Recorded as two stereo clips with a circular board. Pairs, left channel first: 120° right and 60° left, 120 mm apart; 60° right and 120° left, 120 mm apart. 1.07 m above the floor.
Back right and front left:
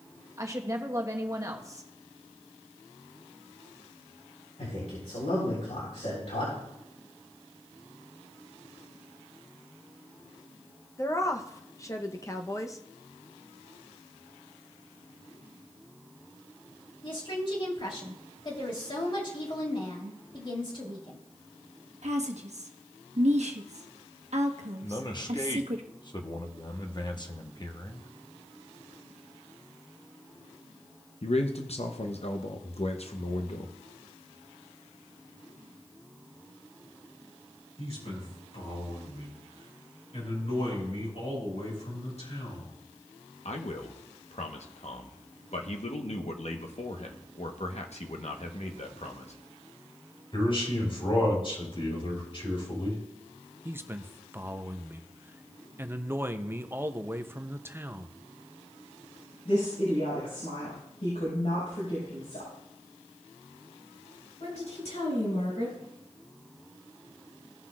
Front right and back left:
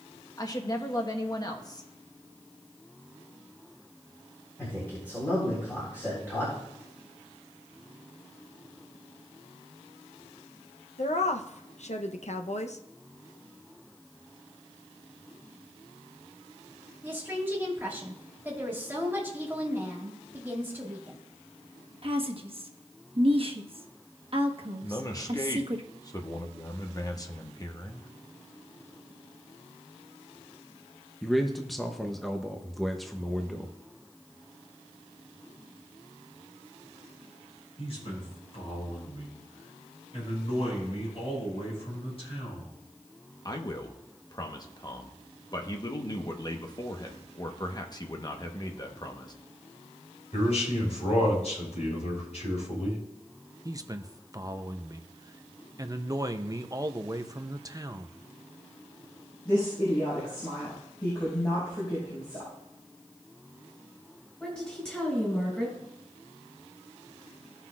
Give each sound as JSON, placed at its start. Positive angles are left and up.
{"t": 0.4, "sound": "a woman speaking", "azimuth_deg": 0, "distance_m": 1.2}
{"t": 4.6, "sound": "a man speaking", "azimuth_deg": -130, "distance_m": 4.0}
{"t": 11.0, "sound": "a woman speaking", "azimuth_deg": -60, "distance_m": 0.8}
{"t": 17.0, "sound": "a woman speaking", "azimuth_deg": -165, "distance_m": 2.5}
{"t": 22.0, "sound": "a woman speaking", "azimuth_deg": 80, "distance_m": 1.2}
{"t": 24.8, "sound": "a man speaking", "azimuth_deg": -100, "distance_m": 0.9}
{"t": 31.2, "sound": "a man speaking", "azimuth_deg": -150, "distance_m": 0.7}
{"t": 37.8, "sound": "a man speaking", "azimuth_deg": -95, "distance_m": 5.5}
{"t": 43.5, "sound": "a man speaking", "azimuth_deg": -110, "distance_m": 1.1}
{"t": 50.3, "sound": "a man speaking", "azimuth_deg": -80, "distance_m": 5.0}
{"t": 53.6, "sound": "a man speaking", "azimuth_deg": 110, "distance_m": 0.6}
{"t": 59.5, "sound": "a woman speaking", "azimuth_deg": -115, "distance_m": 5.0}
{"t": 64.4, "sound": "a woman speaking", "azimuth_deg": -140, "distance_m": 4.5}